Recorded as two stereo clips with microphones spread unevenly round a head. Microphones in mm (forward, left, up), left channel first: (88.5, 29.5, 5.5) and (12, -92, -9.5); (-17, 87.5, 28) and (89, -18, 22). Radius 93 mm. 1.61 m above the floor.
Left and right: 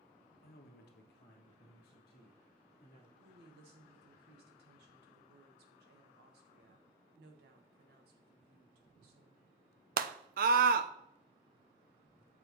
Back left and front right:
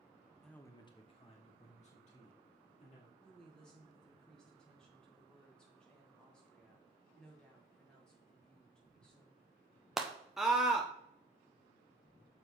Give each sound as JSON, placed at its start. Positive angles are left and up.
{"t": 0.4, "sound": "a man speaking", "azimuth_deg": 45, "distance_m": 0.7}
{"t": 3.2, "sound": "a woman speaking", "azimuth_deg": -140, "distance_m": 1.7}
{"t": 10.0, "sound": "a scream", "azimuth_deg": -135, "distance_m": 0.7}